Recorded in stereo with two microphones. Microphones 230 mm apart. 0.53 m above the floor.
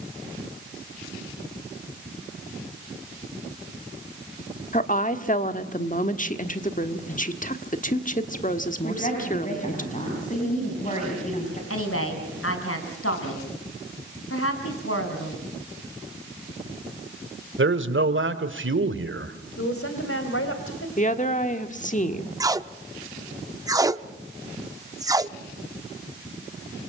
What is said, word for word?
Her eye fell on it the moment she entered the room, and she tucked the two chintz roses more securely into them. So you needn't worry if you don't. Anyway, I can't stop it. Perhaps he swore a little. There's no lack of fuel here. We will send a man right up to him. The other I have seen.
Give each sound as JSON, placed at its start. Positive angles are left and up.
{"t": 4.7, "sound": "a woman speaking", "side_deg": 35, "distance_m": 1.3}
{"t": 8.8, "sound": "a woman speaking", "side_deg": 35, "distance_m": 5.0}
{"t": 11.7, "sound": "a woman speaking", "side_deg": 75, "distance_m": 4.0}
{"t": 17.6, "sound": "a man speaking", "side_deg": -60, "distance_m": 1.7}
{"t": 19.6, "sound": "a woman speaking", "side_deg": 70, "distance_m": 2.5}
{"t": 21.0, "sound": "a woman speaking", "side_deg": 35, "distance_m": 1.6}
{"t": 22.4, "sound": "tape being pulled", "side_deg": -15, "distance_m": 0.7}